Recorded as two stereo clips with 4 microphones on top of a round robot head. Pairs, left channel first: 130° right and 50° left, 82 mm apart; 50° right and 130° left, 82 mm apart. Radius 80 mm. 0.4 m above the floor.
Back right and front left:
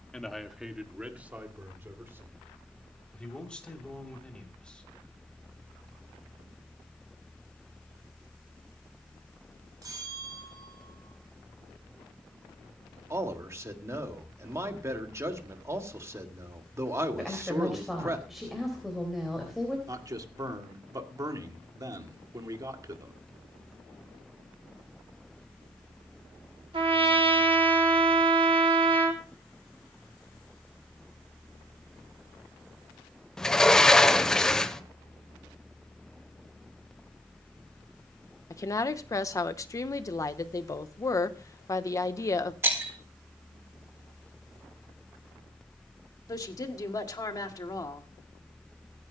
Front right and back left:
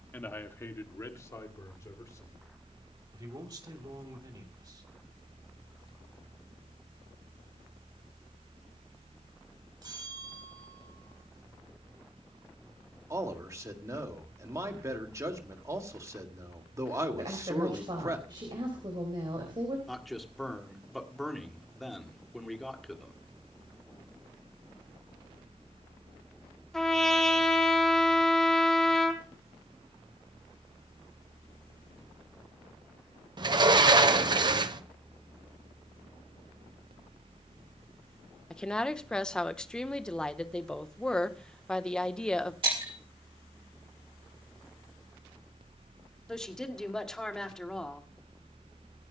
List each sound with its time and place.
0.1 s a man speaking: 60° right, 1.3 m; by 2.4 s 5° right, 2.5 m
3.1 s a man speaking: 155° left, 2.5 m
9.8 s a bell: 100° left, 9.5 m
13.1 s a man speaking: 95° left, 1.7 m
17.2 s a woman speaking: 140° left, 3.5 m
19.9 s a man speaking: 40° left, 1.8 m
26.7 s a trumpet: 35° left, 1.8 m
33.4 s a sliding door: 150° left, 0.9 m
38.5 s a woman speaking: 125° right, 1.0 m
42.6 s breaking glass: 115° left, 4.5 m
46.3 s a woman speaking: 130° right, 1.7 m